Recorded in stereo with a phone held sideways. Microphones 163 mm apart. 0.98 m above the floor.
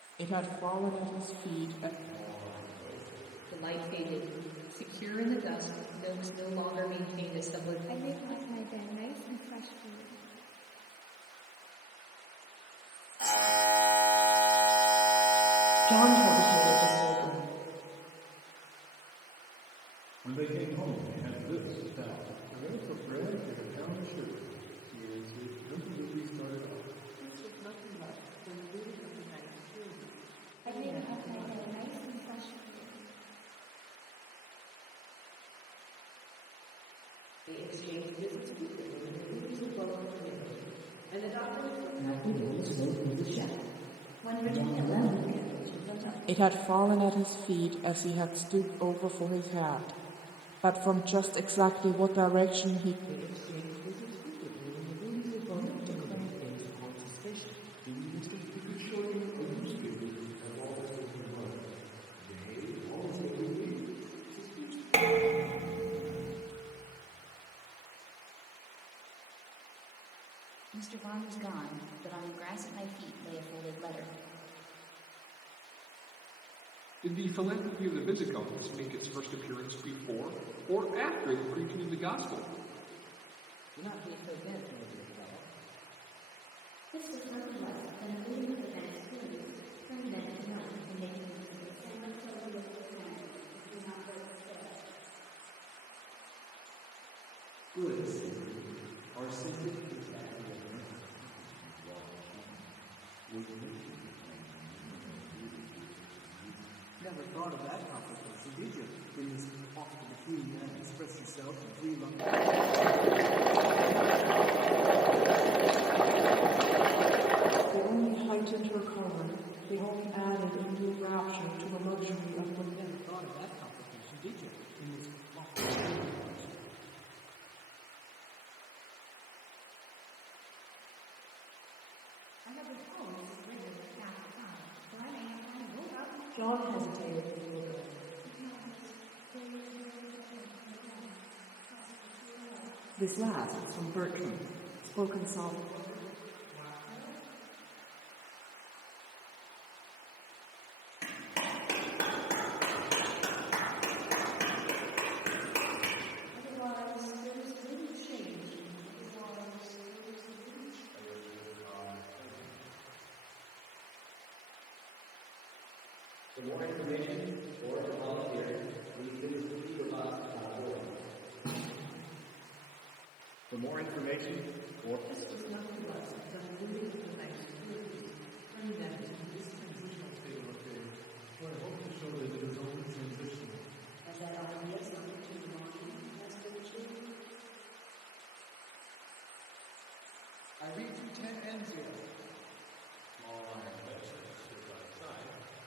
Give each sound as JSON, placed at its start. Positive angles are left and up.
{"t": 0.2, "sound": "a woman speaking", "side_deg": 30, "distance_m": 0.8}
{"t": 2.0, "sound": "a man speaking", "side_deg": -20, "distance_m": 5.0}
{"t": 3.5, "sound": "a woman speaking", "side_deg": 70, "distance_m": 1.6}
{"t": 7.9, "sound": "a woman speaking", "side_deg": 70, "distance_m": 1.2}
{"t": 13.2, "sound": "a buzzer", "side_deg": 75, "distance_m": 4.5}
{"t": 15.9, "sound": "a woman speaking", "side_deg": 40, "distance_m": 1.0}
{"t": 20.2, "sound": "a man speaking", "side_deg": -20, "distance_m": 1.8}
{"t": 22.5, "sound": "a man speaking", "side_deg": -70, "distance_m": 1.3}
{"t": 27.2, "sound": "a woman speaking", "side_deg": 10, "distance_m": 1.8}
{"t": 30.6, "sound": "a woman speaking", "side_deg": -80, "distance_m": 2.0}
{"t": 37.5, "sound": "a woman speaking", "side_deg": 80, "distance_m": 3.0}
{"t": 42.0, "sound": "a man speaking", "side_deg": 75, "distance_m": 1.2}
{"t": 44.2, "sound": "a woman speaking", "side_deg": 65, "distance_m": 2.0}
{"t": 46.3, "sound": "a woman speaking", "side_deg": -35, "distance_m": 0.5}
{"t": 53.1, "sound": "a woman speaking", "side_deg": 25, "distance_m": 1.0}
{"t": 55.5, "sound": "a woman speaking", "side_deg": 25, "distance_m": 1.5}
{"t": 58.5, "sound": "a man speaking", "side_deg": 60, "distance_m": 3.0}
{"t": 64.9, "sound": "dishes clattering", "side_deg": -40, "distance_m": 0.8}
{"t": 70.7, "sound": "a woman speaking", "side_deg": 0, "distance_m": 1.3}
{"t": 77.0, "sound": "a man speaking", "side_deg": -10, "distance_m": 1.5}
{"t": 83.8, "sound": "a man speaking", "side_deg": 35, "distance_m": 1.2}
{"t": 86.9, "sound": "a woman speaking", "side_deg": 60, "distance_m": 2.5}
{"t": 91.7, "sound": "a woman speaking", "side_deg": 10, "distance_m": 3.5}
{"t": 97.7, "sound": "a woman speaking", "side_deg": 5, "distance_m": 2.5}
{"t": 100.4, "sound": "a man speaking", "side_deg": -15, "distance_m": 1.7}
{"t": 107.0, "sound": "a man speaking", "side_deg": 15, "distance_m": 1.7}
{"t": 112.2, "sound": "boiling", "side_deg": -5, "distance_m": 1.0}
{"t": 117.7, "sound": "a woman speaking", "side_deg": 35, "distance_m": 1.4}
{"t": 122.7, "sound": "a man speaking", "side_deg": 35, "distance_m": 0.9}
{"t": 125.6, "sound": "a gunshot", "side_deg": 80, "distance_m": 3.5}
{"t": 132.4, "sound": "a woman speaking", "side_deg": -65, "distance_m": 1.2}
{"t": 136.3, "sound": "a woman speaking", "side_deg": 60, "distance_m": 2.5}
{"t": 138.2, "sound": "a woman speaking", "side_deg": 70, "distance_m": 2.0}
{"t": 143.0, "sound": "a woman speaking", "side_deg": -10, "distance_m": 1.1}
{"t": 145.7, "sound": "a man speaking", "side_deg": 85, "distance_m": 5.0}
{"t": 151.0, "sound": "a clap", "side_deg": 75, "distance_m": 3.0}
{"t": 156.3, "sound": "a woman speaking", "side_deg": 80, "distance_m": 2.0}
{"t": 158.9, "sound": "a woman speaking", "side_deg": 5, "distance_m": 5.0}
{"t": 160.9, "sound": "a man speaking", "side_deg": 40, "distance_m": 3.5}
{"t": 166.4, "sound": "a man speaking", "side_deg": -50, "distance_m": 3.5}
{"t": 171.4, "sound": "a snare drum", "side_deg": 25, "distance_m": 3.0}
{"t": 173.5, "sound": "a man speaking", "side_deg": 65, "distance_m": 1.5}
{"t": 175.1, "sound": "a woman speaking", "side_deg": 70, "distance_m": 3.0}
{"t": 179.3, "sound": "a man speaking", "side_deg": -5, "distance_m": 1.9}
{"t": 184.0, "sound": "a woman speaking", "side_deg": 45, "distance_m": 5.5}
{"t": 190.6, "sound": "a woman speaking", "side_deg": 80, "distance_m": 1.7}
{"t": 193.1, "sound": "a man speaking", "side_deg": 5, "distance_m": 2.5}